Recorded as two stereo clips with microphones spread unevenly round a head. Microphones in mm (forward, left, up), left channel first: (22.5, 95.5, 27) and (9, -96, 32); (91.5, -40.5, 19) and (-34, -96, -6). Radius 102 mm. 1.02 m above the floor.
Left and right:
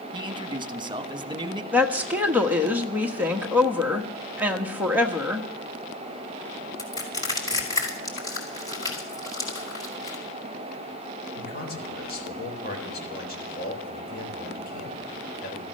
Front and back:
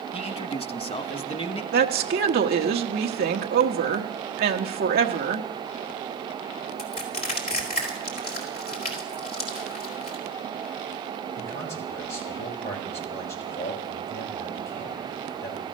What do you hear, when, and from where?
0.1 s a man speaking: 25° right, 1.4 m
1.7 s a woman speaking: 175° right, 1.2 m
6.8 s crushing: 15° left, 4 m
11.3 s a man speaking: 45° left, 4 m